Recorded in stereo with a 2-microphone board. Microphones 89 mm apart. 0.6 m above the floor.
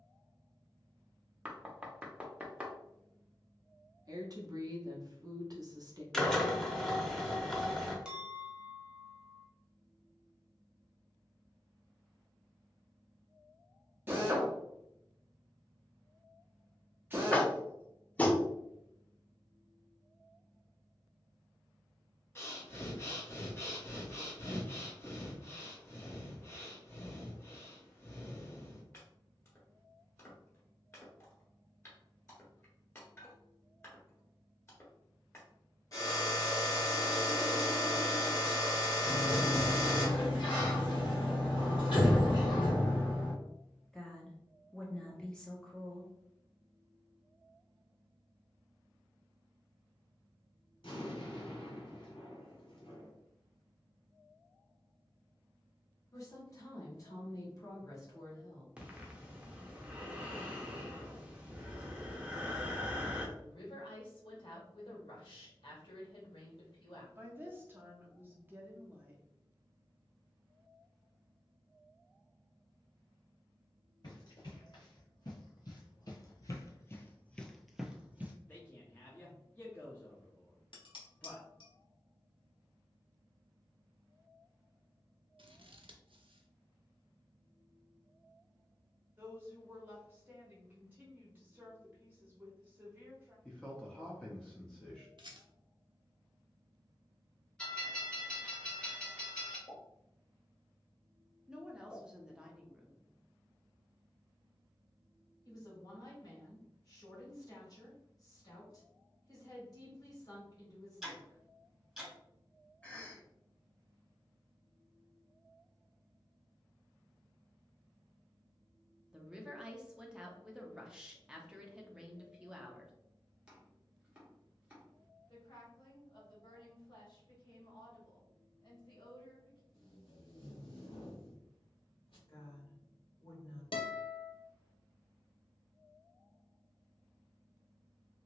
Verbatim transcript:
Air to breathe and food to sustain. God would not be so cruel. For some time, Tom made progress toward help. The river ice went out with a rush after it had rained a few hours. By this time, it was getting light. They can't have you. You goes overboard. But those who were left standing continued to serve the pieces with severe tremor. He felt a hopping sensation. No one else was in the dining room. He was a one-eyed man, short in stature, stout, his head deeply sunk into his liquor. The river ice went out with a rush after it had rained a few hours. The crackling of the burning flesh became audible, and the odor became... God would not...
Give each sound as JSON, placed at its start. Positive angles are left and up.
{"t": 1.4, "sound": "knocking", "side_deg": -15, "distance_m": 0.6}
{"t": 4.1, "sound": "a woman speaking", "side_deg": -45, "distance_m": 0.9}
{"t": 6.1, "sound": "a drill", "side_deg": 5, "distance_m": 0.7}
{"t": 8.1, "sound": "a clink", "side_deg": -10, "distance_m": 0.9}
{"t": 14.1, "sound": "a drill", "side_deg": -25, "distance_m": 0.9}
{"t": 17.3, "sound": "tapping", "side_deg": 15, "distance_m": 0.5}
{"t": 22.4, "sound": "breathing", "side_deg": 25, "distance_m": 1.0}
{"t": 28.9, "sound": "chopping", "side_deg": 30, "distance_m": 1.3}
{"t": 35.9, "sound": "a drill", "side_deg": 40, "distance_m": 1.4}
{"t": 39.1, "sound": "a sliding door", "side_deg": 65, "distance_m": 1.2}
{"t": 43.9, "sound": "a woman speaking", "side_deg": 5, "distance_m": 0.7}
{"t": 50.8, "sound": "an explosion", "side_deg": 75, "distance_m": 1.9}
{"t": 56.1, "sound": "a woman speaking", "side_deg": 40, "distance_m": 1.4}
{"t": 58.8, "sound": "breathing", "side_deg": -10, "distance_m": 0.7}
{"t": 63.4, "sound": "a woman speaking", "side_deg": 65, "distance_m": 1.9}
{"t": 67.2, "sound": "a woman speaking", "side_deg": -25, "distance_m": 0.8}
{"t": 74.0, "sound": "running footsteps", "side_deg": 55, "distance_m": 1.8}
{"t": 78.5, "sound": "a man speaking", "side_deg": 20, "distance_m": 0.8}
{"t": 80.7, "sound": "dishes clattering", "side_deg": 65, "distance_m": 1.0}
{"t": 85.4, "sound": "scissors", "side_deg": -75, "distance_m": 0.5}
{"t": 89.2, "sound": "a woman speaking", "side_deg": -20, "distance_m": 1.3}
{"t": 93.5, "sound": "a man speaking", "side_deg": 5, "distance_m": 0.7}
{"t": 95.2, "sound": "a rattle", "side_deg": -60, "distance_m": 0.7}
{"t": 97.6, "sound": "a bell", "side_deg": 10, "distance_m": 1.5}
{"t": 99.7, "sound": "a pop", "side_deg": 35, "distance_m": 1.7}
{"t": 101.5, "sound": "a woman speaking", "side_deg": -10, "distance_m": 0.7}
{"t": 105.5, "sound": "a woman speaking", "side_deg": 45, "distance_m": 1.7}
{"t": 111.0, "sound": "ticking", "side_deg": -5, "distance_m": 1.9}
{"t": 112.8, "sound": "a cough", "side_deg": 15, "distance_m": 1.4}
{"t": 119.1, "sound": "a woman speaking", "side_deg": -10, "distance_m": 0.7}
{"t": 123.5, "sound": "chopping", "side_deg": -15, "distance_m": 1.3}
{"t": 125.3, "sound": "a woman speaking", "side_deg": 60, "distance_m": 1.8}
{"t": 129.7, "sound": "tape being pulled", "side_deg": 75, "distance_m": 1.6}
{"t": 132.3, "sound": "a woman speaking", "side_deg": 65, "distance_m": 1.7}
{"t": 133.7, "sound": "a guitar", "side_deg": 80, "distance_m": 0.6}